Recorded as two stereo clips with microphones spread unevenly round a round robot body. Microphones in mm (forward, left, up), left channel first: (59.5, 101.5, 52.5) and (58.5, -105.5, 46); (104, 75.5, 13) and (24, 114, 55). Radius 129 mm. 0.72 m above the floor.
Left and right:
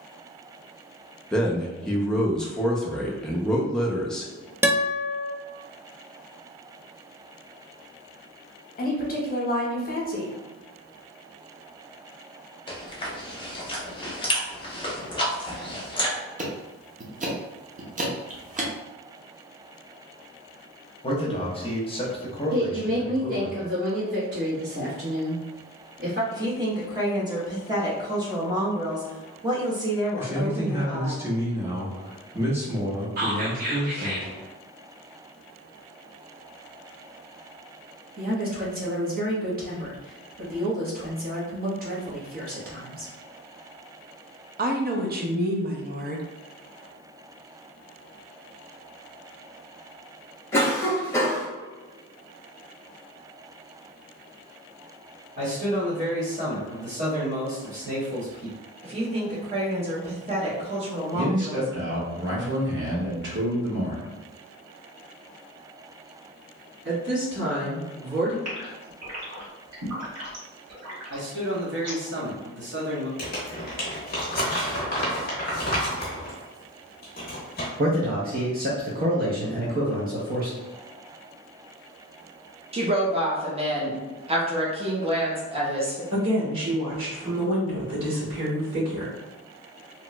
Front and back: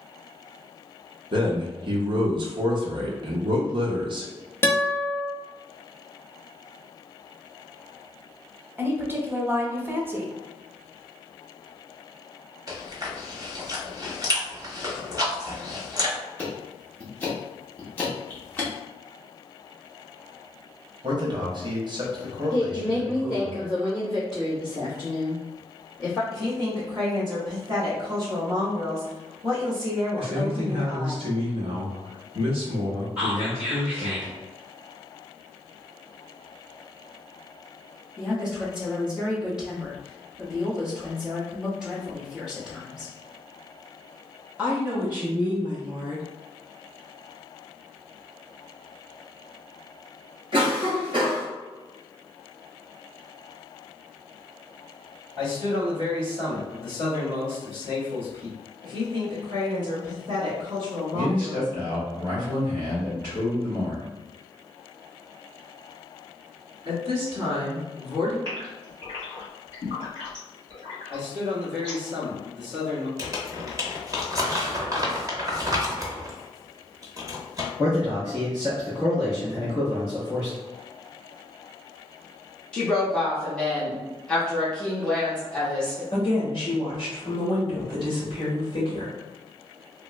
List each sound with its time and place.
1.3 s a man speaking: 175° left, 0.6 m
4.6 s a guitar: 20° right, 0.9 m
8.8 s a woman speaking: 65° left, 0.9 m
12.7 s chewing: 95° left, 1.1 m
16.4 s ticking: 55° right, 0.8 m
21.0 s a man speaking: 120° left, 0.9 m
22.5 s a woman speaking: 105° right, 1.3 m
26.3 s a woman speaking: 145° right, 0.9 m
30.2 s a man speaking: 165° right, 0.8 m
33.2 s whispering: 105° right, 0.7 m
38.2 s a woman speaking: 100° right, 1.1 m
44.6 s a woman speaking: 110° right, 0.6 m
50.5 s a cough: 155° left, 1.1 m
55.4 s a man speaking: 140° right, 1.2 m
58.8 s a woman speaking: 145° right, 1.1 m
61.1 s a man speaking: 75° right, 1.6 m
66.8 s a woman speaking: 115° right, 1.8 m
68.5 s a gasp: 115° right, 1.3 m
71.1 s a man speaking: 115° right, 1.0 m
73.2 s crumpling: 140° left, 0.6 m
77.8 s a man speaking: 105° right, 0.7 m
82.7 s a woman speaking: 50° right, 0.8 m
86.1 s a woman speaking: 70° right, 1.5 m